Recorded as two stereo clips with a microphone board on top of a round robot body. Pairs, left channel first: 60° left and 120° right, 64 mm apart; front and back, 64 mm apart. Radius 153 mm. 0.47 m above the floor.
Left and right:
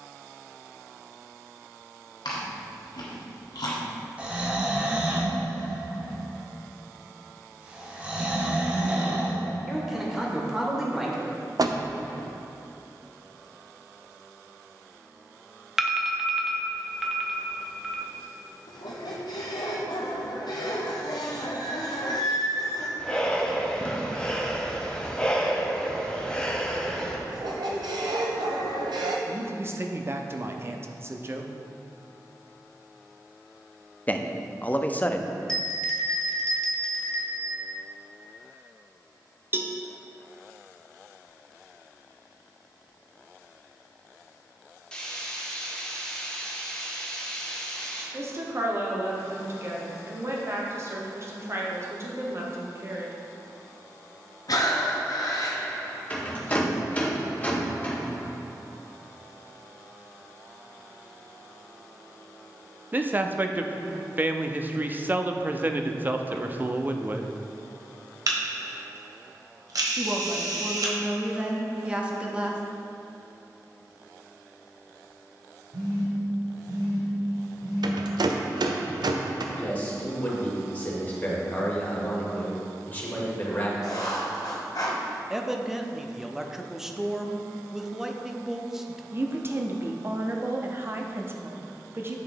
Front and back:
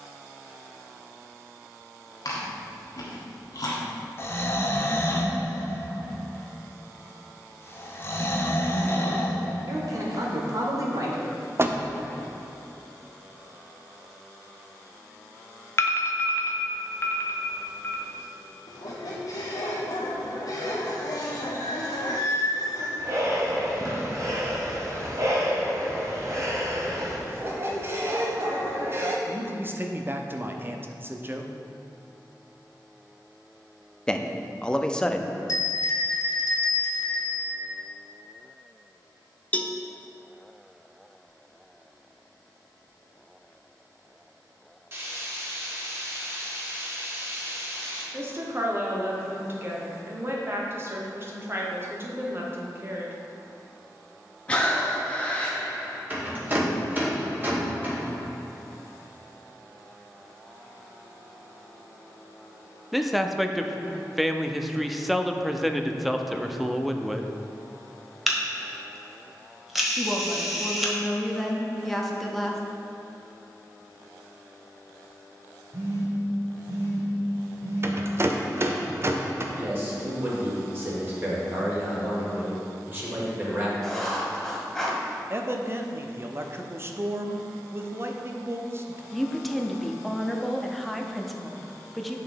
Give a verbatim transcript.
Eric Kennicott, you're probably right. Can you please take me back to my aunt, said Joe. Then, all of a sudden, Mister Carlyle left them together, and went back to search for some trifles which had been left in the carriage. This aspect of family history seldom presented itself to Ursula Winwood. "You won't let the poor girl know you, then?" he asked at last. Yes, we would be, said Mister Carlyle mournfully. She might have been wrapped. Evidently the electrical storm with lightning bolts. You pretend to be honorable and high principled, but you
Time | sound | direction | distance
2.2 | chewing | 35° left | 1.4 m
4.2 | snoring | 50° right | 1.1 m
9.7 | a man speaking | 160° left | 1.8 m
11.6 | a door slam | 130° right | 0.7 m
15.8 | an alarm | 40° right | 1.1 m
18.7 | a squeak | 35° left | 0.5 m
23.0 | breathing | 135° left | 1.0 m
27.3 | a squeak | 125° right | 0.5 m
29.3 | a man speaking | 145° right | 0.9 m
34.1 | a man speaking | 55° left | 0.7 m
35.5 | a bell | 25° right | 1.4 m
39.5 | a cowbell | 65° right | 0.6 m
44.9 | frying | 135° left | 1.8 m
48.1 | a woman speaking | 145° right | 1.5 m
54.5 | breathing | 70° left | 1.3 m
56.1 | a rattle | 125° left | 1.9 m
62.9 | a man speaking | 90° right | 0.7 m
68.3 | a camera shutter | 90° right | 1.4 m
70.0 | a woman speaking | 85° right | 1.2 m
75.7 | a phone buzzing | 130° right | 1.7 m
77.8 | a rattle | 125° right | 0.6 m
79.5 | a man speaking | 125° left | 2 m
83.8 | writing | 85° left | 1.9 m
85.3 | a man speaking | 160° left | 0.9 m
89.1 | a woman speaking | 90° right | 0.9 m